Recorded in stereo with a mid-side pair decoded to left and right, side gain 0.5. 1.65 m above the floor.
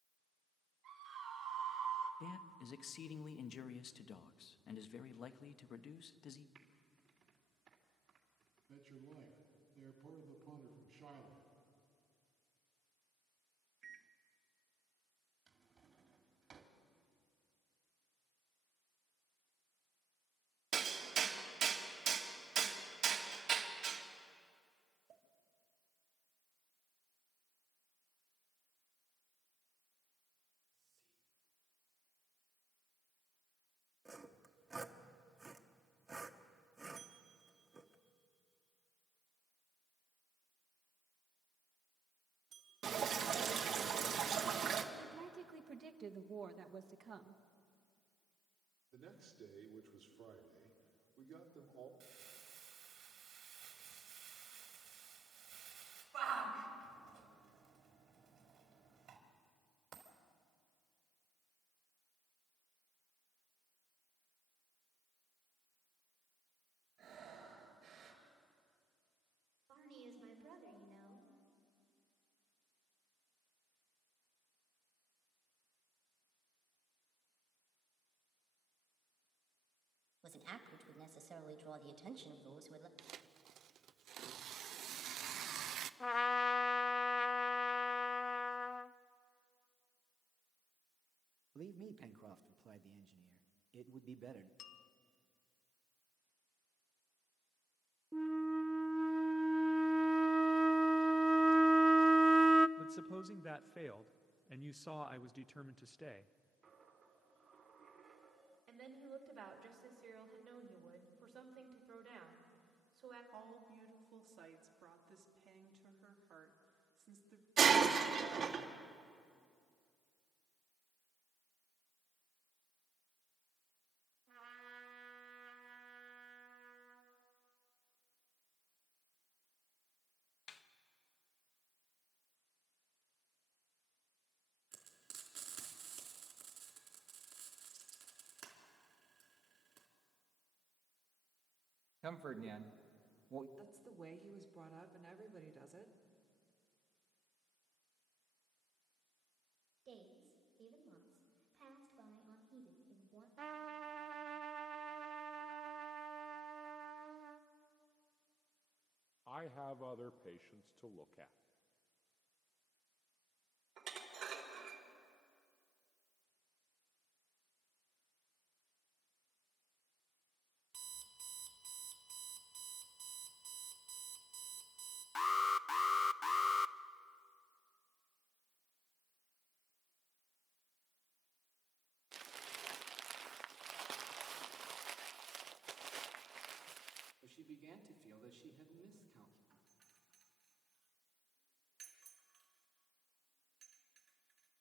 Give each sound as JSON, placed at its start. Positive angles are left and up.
{"t": 0.8, "sound": "a scream", "azimuth_deg": -65, "distance_m": 5.0}
{"t": 2.2, "sound": "a man speaking", "azimuth_deg": 55, "distance_m": 1.1}
{"t": 6.5, "sound": "typing on a keyboard", "azimuth_deg": -55, "distance_m": 3.0}
{"t": 8.7, "sound": "a man speaking", "azimuth_deg": -55, "distance_m": 3.5}
{"t": 13.8, "sound": "a microwave", "azimuth_deg": -55, "distance_m": 1.6}
{"t": 15.5, "sound": "a drawer", "azimuth_deg": -45, "distance_m": 2.5}
{"t": 20.7, "sound": "hammering", "azimuth_deg": -60, "distance_m": 2.5}
{"t": 25.1, "sound": "a pop", "azimuth_deg": -65, "distance_m": 4.5}
{"t": 30.7, "sound": "whispering", "azimuth_deg": -70, "distance_m": 5.5}
{"t": 34.0, "sound": "sawing", "azimuth_deg": -25, "distance_m": 1.4}
{"t": 37.0, "sound": "a bell", "azimuth_deg": -70, "distance_m": 4.0}
{"t": 42.8, "sound": "dripping", "azimuth_deg": -65, "distance_m": 1.8}
{"t": 44.9, "sound": "a woman speaking", "azimuth_deg": -55, "distance_m": 1.5}
{"t": 48.9, "sound": "a man speaking", "azimuth_deg": -70, "distance_m": 4.0}
{"t": 52.0, "sound": "crumpling", "azimuth_deg": -65, "distance_m": 5.0}
{"t": 56.1, "sound": "a shout", "azimuth_deg": -65, "distance_m": 5.0}
{"t": 59.9, "sound": "a dropped coin", "azimuth_deg": -60, "distance_m": 3.5}
{"t": 67.0, "sound": "breathing", "azimuth_deg": -60, "distance_m": 5.0}
{"t": 69.7, "sound": "a woman speaking", "azimuth_deg": -70, "distance_m": 5.5}
{"t": 80.2, "sound": "a woman speaking", "azimuth_deg": -45, "distance_m": 2.5}
{"t": 83.0, "sound": "tearing paper", "azimuth_deg": -60, "distance_m": 0.6}
{"t": 86.0, "sound": "a trumpet", "azimuth_deg": 25, "distance_m": 0.5}
{"t": 91.5, "sound": "a man speaking", "azimuth_deg": -50, "distance_m": 0.8}
{"t": 94.6, "sound": "a bell", "azimuth_deg": 65, "distance_m": 0.7}
{"t": 98.1, "sound": "a flute", "azimuth_deg": -10, "distance_m": 0.6}
{"t": 102.8, "sound": "a man speaking", "azimuth_deg": 0, "distance_m": 0.5}
{"t": 106.6, "sound": "a dropped coin", "azimuth_deg": -45, "distance_m": 3.0}
{"t": 108.7, "sound": "a woman speaking", "azimuth_deg": -55, "distance_m": 3.0}
{"t": 113.3, "sound": "a woman speaking", "azimuth_deg": -65, "distance_m": 3.0}
{"t": 117.6, "sound": "breaking glass", "azimuth_deg": -60, "distance_m": 2.0}
{"t": 124.3, "sound": "a trumpet", "azimuth_deg": -60, "distance_m": 2.5}
{"t": 130.5, "sound": "a snare drum", "azimuth_deg": 65, "distance_m": 1.1}
{"t": 134.7, "sound": "frying", "azimuth_deg": -55, "distance_m": 4.0}
{"t": 142.0, "sound": "a man speaking", "azimuth_deg": -50, "distance_m": 1.4}
{"t": 143.6, "sound": "a woman speaking", "azimuth_deg": -35, "distance_m": 1.8}
{"t": 149.8, "sound": "a woman speaking", "azimuth_deg": -55, "distance_m": 3.0}
{"t": 153.4, "sound": "a trumpet", "azimuth_deg": -55, "distance_m": 1.2}
{"t": 159.3, "sound": "a man speaking", "azimuth_deg": 10, "distance_m": 0.5}
{"t": 163.8, "sound": "dishes clattering", "azimuth_deg": -70, "distance_m": 3.5}
{"t": 170.7, "sound": "an alarm clock", "azimuth_deg": -65, "distance_m": 3.5}
{"t": 175.2, "sound": "an alarm", "azimuth_deg": 25, "distance_m": 0.7}
{"t": 182.1, "sound": "crumpling", "azimuth_deg": -45, "distance_m": 0.6}
{"t": 187.2, "sound": "a man speaking", "azimuth_deg": -60, "distance_m": 3.0}
{"t": 189.5, "sound": "a doorbell", "azimuth_deg": -55, "distance_m": 4.0}